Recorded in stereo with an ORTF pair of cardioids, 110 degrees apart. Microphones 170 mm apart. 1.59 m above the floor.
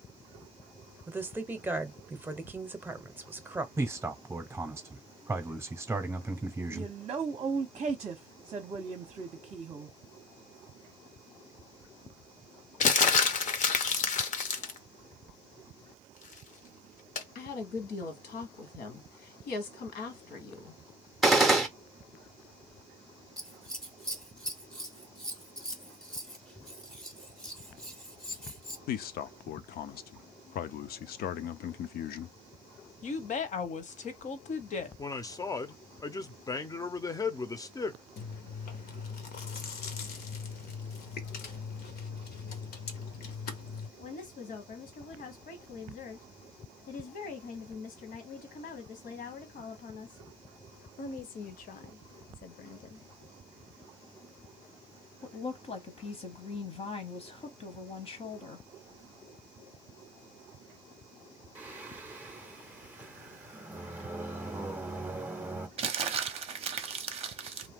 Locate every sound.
1.1 s a woman speaking: 10° right, 0.8 m
3.8 s a man speaking: 10° right, 0.9 m
6.7 s a woman speaking: 35° right, 0.7 m
12.8 s crumpling: 50° left, 0.7 m
17.4 s a woman speaking: 70° left, 1.1 m
21.2 s a gunshot: straight ahead, 0.7 m
23.4 s scissors: 5° left, 0.7 m
28.9 s a man speaking: 65° left, 0.6 m
33.0 s a woman speaking: 45° left, 0.8 m
35.0 s a man speaking: 20° left, 0.6 m
38.2 s chewing: 70° left, 0.8 m
44.0 s a woman speaking: 65° left, 1.0 m
51.0 s a woman speaking: 55° left, 0.8 m
55.2 s a woman speaking: 40° left, 0.8 m
61.5 s singing: 10° right, 0.7 m
65.8 s crumpling: 40° right, 0.7 m